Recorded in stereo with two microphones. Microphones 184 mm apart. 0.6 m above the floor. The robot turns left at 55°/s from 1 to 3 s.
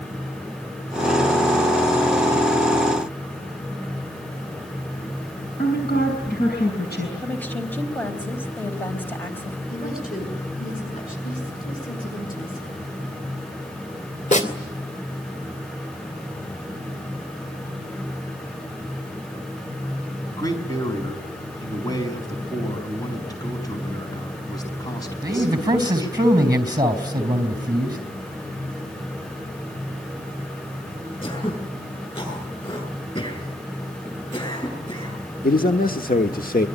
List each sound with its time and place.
5.6 s a woman speaking: 60° left (ahead or behind), 5 m
7.2 s a woman speaking: 10° left (ahead or behind), 4 m
9.7 s a woman speaking: 45° left (ahead or behind), 8 m
14.3 s a snare drum: 40° left (ahead or behind), 2.5 m
20.3 s a man speaking: 20° left (ahead or behind), 5.5 m
25.2 s a man speaking: 20° right (ahead or behind), 4 m
31.2 s throat clearing: 30° left (ahead or behind), 7.5 m
35.4 s a man speaking: 50° left (ahead or behind), 1.1 m